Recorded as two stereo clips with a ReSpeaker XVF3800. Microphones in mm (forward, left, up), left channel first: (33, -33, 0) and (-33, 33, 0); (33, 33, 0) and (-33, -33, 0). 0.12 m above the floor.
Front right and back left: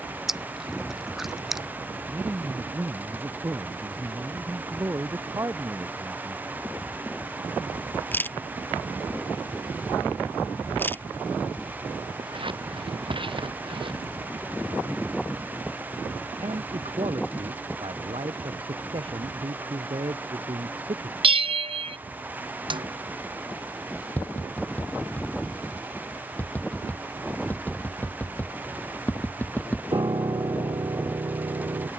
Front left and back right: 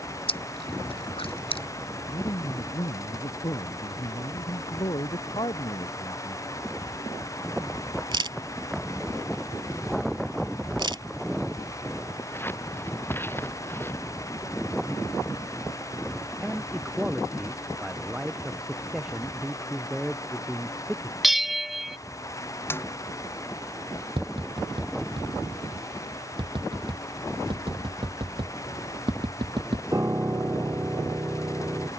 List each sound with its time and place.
0.3 s chewing: 50° left
2.1 s a man speaking: 80° left
8.1 s a camera shutter: 110° right
12.2 s scissors: 110° left
16.4 s a man speaking: 145° left
21.2 s a bell: 135° left
22.7 s a snare drum: 110° left
24.2 s tapping: 115° right
29.9 s a piano: 170° left